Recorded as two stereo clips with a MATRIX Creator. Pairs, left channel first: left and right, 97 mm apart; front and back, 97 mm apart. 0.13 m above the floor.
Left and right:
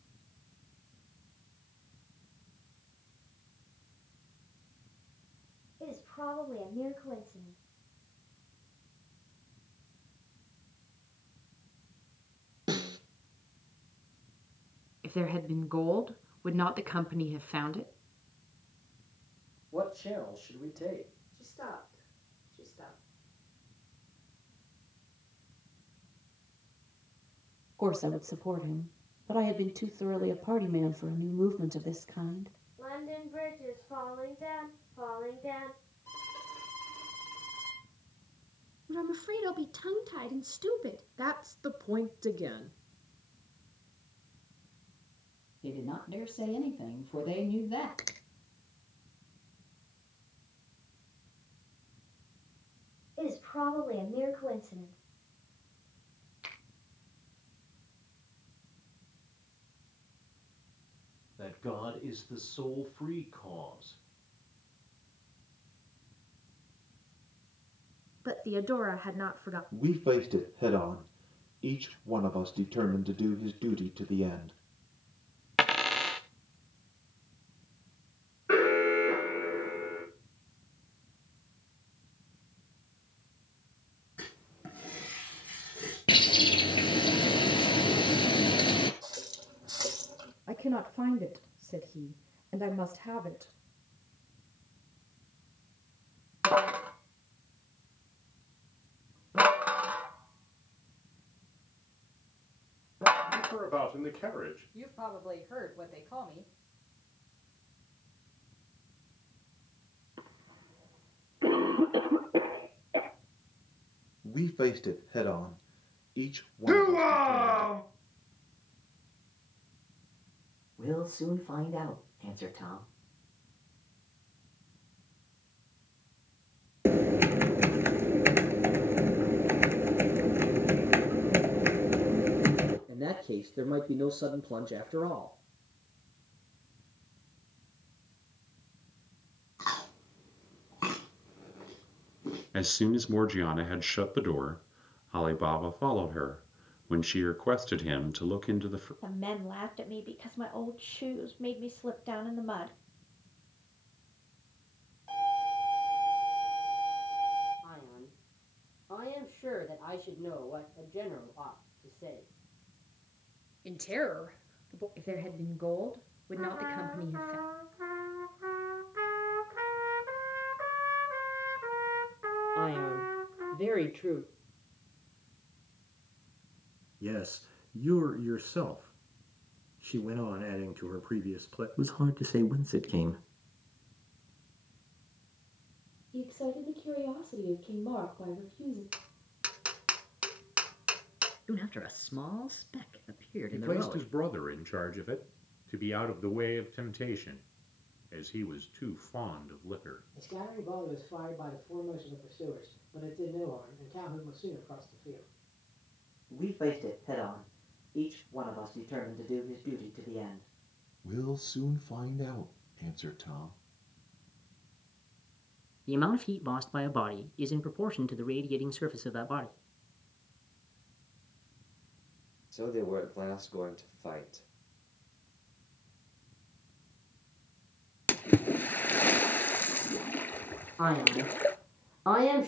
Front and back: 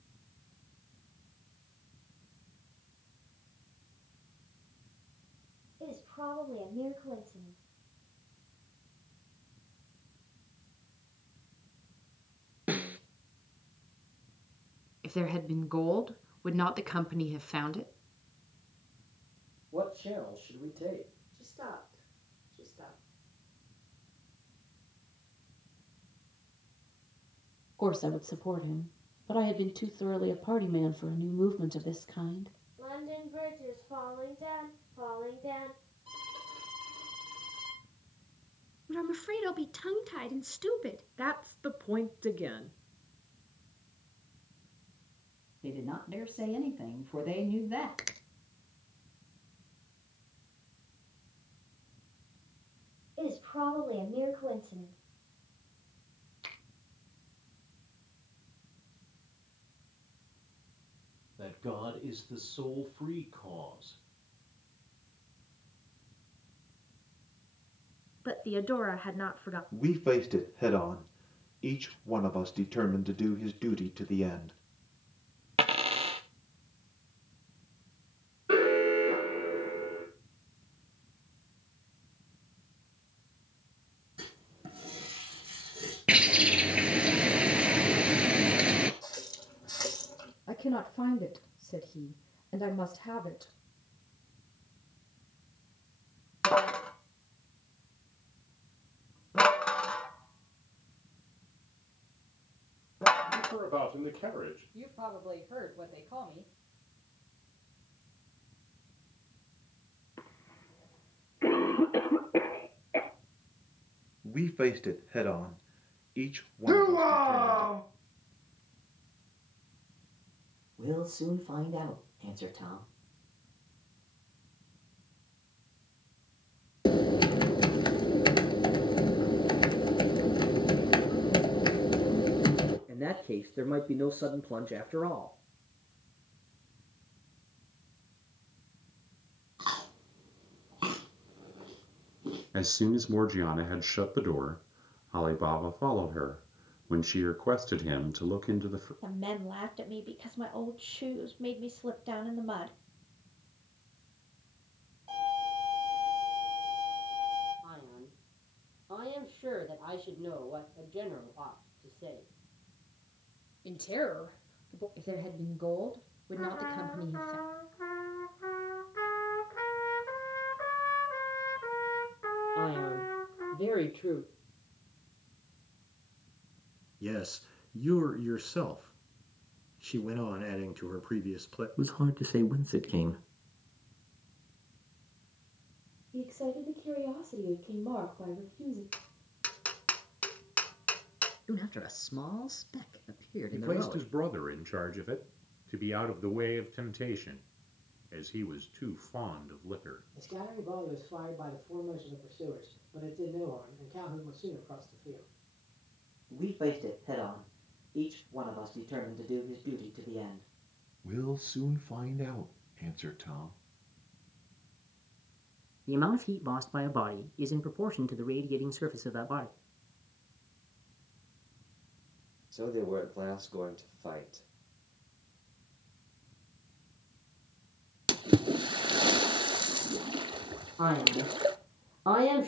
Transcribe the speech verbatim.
It is probably a mere coincidence. If there had been gold, would not the company have found it? What channel should we take? Just stop. Just stop. Of course I would support him, but I had been too thoroughly a party man for a new movement of this kind. London Bridge is falling down, falling down. But I'm afraid I'll be tongue-tied and stupid. That's the point again. They did not dare say anything, for they knew that. It is probably a mere coincidence. That God is the sole free cause. But Theodora had not forgotten. We faced it head on, each one of us determined to do his duty to the end. I cannot find it, said he, and I must have it. Her about in the carriage. You've probably heard what they call me. We faced it head on, each one of us. We'll soon find out, answered Tom. In that case, there might be no sudden plunge after all. As soon as Morgiana had shut the door, Ali Baba followed her, when she requested him to look into the... Fr the men laughed at me because my old shoes made me slip down in the mud. Ion, I am sure that I should know what a general ought to say. In terror, if there had been gold, would not the company have found... Ion, very true. Yes, you're yourself, she went on, adding to her previous play. It was hard to say whence it came. He excited the curiosity of King Mark by refusing. Soon after, a small speck appeared in the road. He placed his brother in charge of it, to be out of the way of temptation, as he was too fond of liquor. A scattering volley was fired by the foremost of the pursuers, but it did no harm, and Calhoun was soon across the field. We faced it head on, each one of us determined to do his duty to the end. We'll soon find out, answered Tom. The amount of heat lost by a body is in proportion to the radiating surface of that body. So they were at last going to fight. Ion, I am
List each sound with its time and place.
5.8 s a woman speaking: 155° left, 9 m; by 7.6 s 160° left, 9 m
12.7 s a snare drum: 110° right, 1.1 m
15.0 s a woman speaking: 110° right, 1.4 m
19.7 s a man speaking: straight behind, 7 m
21.3 s a woman speaking: 145° left, 7 m
27.8 s a woman speaking: 35° right, 3 m
32.8 s singing: 160° left, 9 m
36.1 s a violin: 155° left, 5.5 m
38.9 s a woman speaking: 95° right, 1.5 m
41.2 s a woman speaking: 115° right, 1.4 m
45.6 s a woman speaking: 110° left, 3.5 m
48.0 s a finger snap: 95° left, 1.2 m
53.2 s a woman speaking: 150° left, 8.5 m
56.4 s a finger snap: 165° right, 3.5 m
61.4 s a man speaking: 165° left, 6 m
68.2 s a woman speaking: 55° right, 1.4 m
69.7 s a man speaking: 80° right, 3 m
75.6 s a dropped coin: straight behind, 1.5 m
78.5 s an alarm: 155° left, 8.5 m
84.2 s writing: 165° left, 8.5 m
86.1 s a bird: 100° left, 1.3 m
89.0 s a running tap: 45° right, 3.5 m
90.5 s a woman speaking: 30° right, 2.5 m
96.4 s dishes clattering: 55° right, 0.7 m
103.3 s a man speaking: 175° left, 8.5 m
104.7 s a woman speaking: 175° left, 6 m
110.2 s a cough: 55° right, 3.5 m
114.2 s a man speaking: 110° left, 2.5 m
116.7 s a shout: 175° right, 2 m
120.8 s a man speaking: 160° left, 10 m
126.8 s typing on a keyboard: 25° right, 0.7 m
132.9 s a man speaking: 115° right, 2 m
139.6 s chewing: 145° left, 8.5 m
142.5 s a man speaking: 175° right, 1.9 m
149.0 s a woman speaking: 165° left, 3.5 m
155.1 s a violin: 170° left, 9.5 m
157.6 s a man speaking: 150° left, 4.5 m
163.7 s a woman speaking: 5° left, 3 m
165.0 s a woman speaking: 160° right, 2 m
166.4 s a trumpet: 45° right, 2 m
172.6 s a man speaking: 5° right, 3.5 m
177.0 s a man speaking: 100° right, 1.4 m
181.8 s a man speaking: 130° right, 1.5 m
186.1 s a woman speaking: 125° left, 4 m
188.9 s tapping: 40° right, 1.0 m
191.5 s a man speaking: 25° left, 1.5 m
193.5 s a man speaking: 135° left, 1.8 m
200.2 s a man speaking: 140° left, 5 m
206.3 s a man speaking: 155° left, 6 m
211.0 s a man speaking: 110° left, 2.0 m
215.9 s a man speaking: 160° left, 1.2 m
222.5 s a man speaking: 140° left, 3.5 m
228.1 s a splash: 155° left, 0.6 m
230.8 s a man speaking: 170° right, 7 m